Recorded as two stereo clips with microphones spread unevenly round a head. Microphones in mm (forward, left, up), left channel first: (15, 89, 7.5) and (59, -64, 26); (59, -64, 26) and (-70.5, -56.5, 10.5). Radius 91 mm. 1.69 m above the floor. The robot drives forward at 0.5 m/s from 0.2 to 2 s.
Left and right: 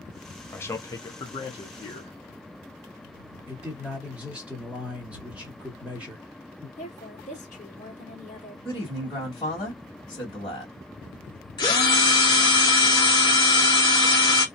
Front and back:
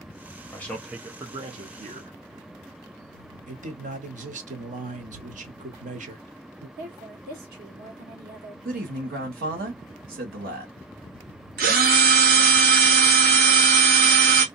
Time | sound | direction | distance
0.5 | a man speaking | 30° left | 0.6 m
3.5 | a man speaking | 155° right | 1.0 m
6.8 | a woman speaking | 160° left | 1.4 m
8.7 | a man speaking | 175° left | 1.6 m
11.6 | a drill | 175° left | 0.9 m